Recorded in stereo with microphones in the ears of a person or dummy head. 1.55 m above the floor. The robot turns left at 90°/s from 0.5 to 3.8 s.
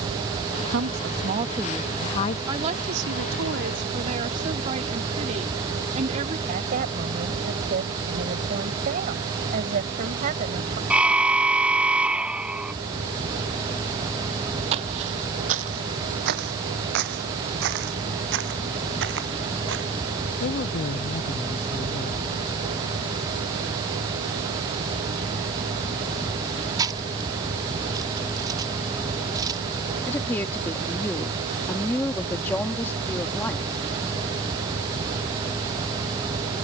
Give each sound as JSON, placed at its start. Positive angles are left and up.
{"t": 0.7, "sound": "a woman speaking", "azimuth_deg": -80}
{"t": 2.5, "sound": "a woman speaking", "azimuth_deg": -20}
{"t": 6.5, "sound": "a woman speaking", "side_deg": -45}
{"t": 10.9, "sound": "a car horn", "side_deg": -10}
{"t": 14.7, "sound": "footsteps", "side_deg": -35}
{"t": 20.4, "sound": "a woman speaking", "side_deg": 55}
{"t": 26.8, "sound": "chewing", "side_deg": -25}
{"t": 30.1, "sound": "a woman speaking", "side_deg": 10}